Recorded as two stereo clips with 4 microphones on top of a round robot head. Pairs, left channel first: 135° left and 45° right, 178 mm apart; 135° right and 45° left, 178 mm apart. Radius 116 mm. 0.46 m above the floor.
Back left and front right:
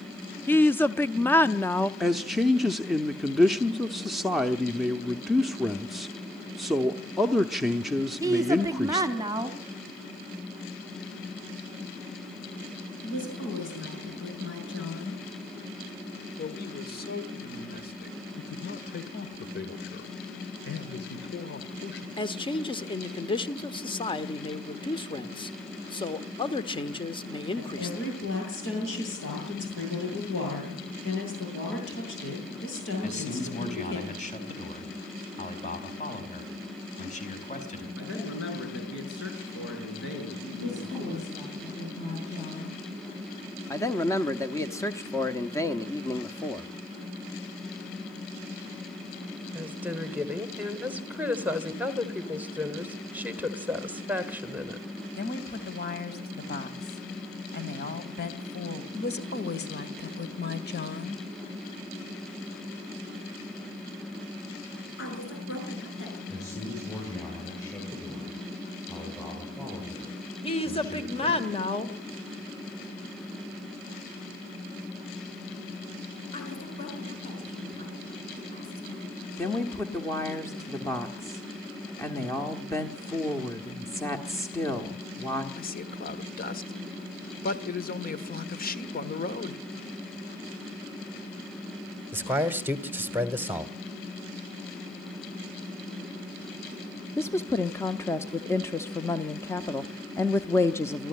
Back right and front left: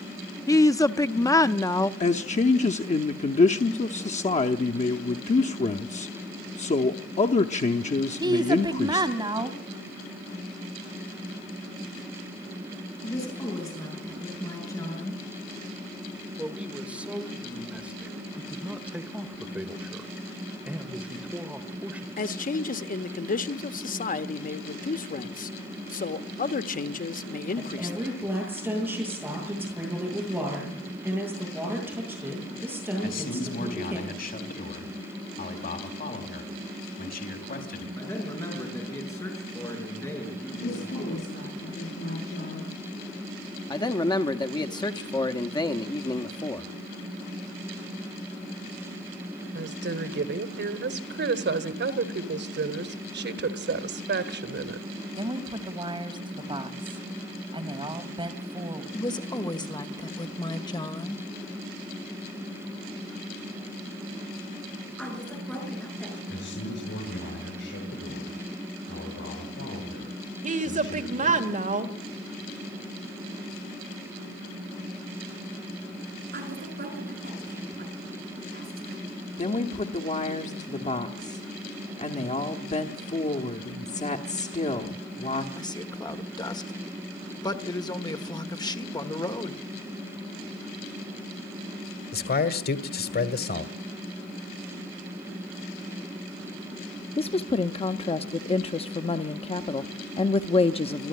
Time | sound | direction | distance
0.5 | a woman speaking | 165° right | 0.8 m
2.0 | a man speaking | 130° right | 0.9 m
8.2 | a woman speaking | 5° left | 1.5 m
13.0 | a woman speaking | 150° left | 8 m
16.4 | a man speaking | 125° left | 2.0 m
18.4 | a man speaking | 125° left | 1.5 m
22.2 | a man speaking | 165° right | 1.2 m
27.6 | a woman speaking | 125° left | 9.5 m
33.0 | a man speaking | 175° right | 4.5 m
38.0 | a man speaking | 150° left | 5.5 m
40.5 | a woman speaking | 170° right | 7.5 m
43.7 | a man speaking | 170° right | 1.0 m
49.5 | a woman speaking | 40° left | 1.5 m
55.1 | a woman speaking | 105° left | 2.5 m
58.9 | a woman speaking | 160° left | 2 m
65.0 | a woman speaking | 140° left | 8.5 m
66.3 | a man speaking | 155° right | 9.5 m
70.4 | a woman speaking | 85° left | 1.9 m
76.3 | a woman speaking | 80° left | 7.5 m
79.4 | a woman speaking | 155° right | 1.6 m
85.6 | a man speaking | 160° left | 1.6 m
92.1 | a man speaking | 120° right | 1.4 m
97.2 | a woman speaking | 155° right | 0.8 m